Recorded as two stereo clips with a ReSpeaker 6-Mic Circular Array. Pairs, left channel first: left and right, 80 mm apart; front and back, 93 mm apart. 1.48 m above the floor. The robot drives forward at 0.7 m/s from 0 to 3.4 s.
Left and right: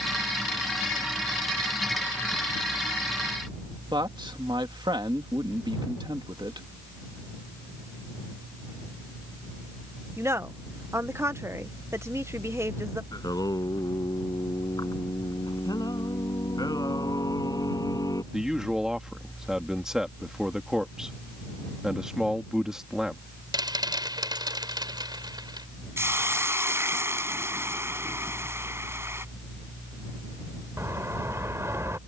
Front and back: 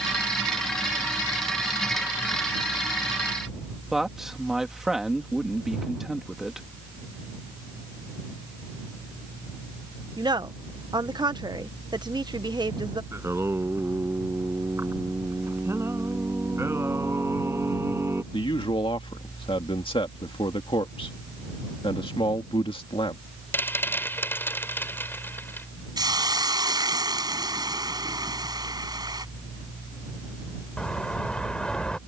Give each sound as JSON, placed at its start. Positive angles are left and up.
{"t": 3.9, "sound": "a man speaking", "azimuth_deg": -95}
{"t": 10.2, "sound": "a woman speaking", "azimuth_deg": -145}
{"t": 13.1, "sound": "singing", "azimuth_deg": 120}
{"t": 18.3, "sound": "a man speaking", "azimuth_deg": -10}
{"t": 23.5, "sound": "a rattle", "azimuth_deg": -65}
{"t": 26.0, "sound": "a hiss", "azimuth_deg": -145}
{"t": 30.8, "sound": "a bird", "azimuth_deg": -75}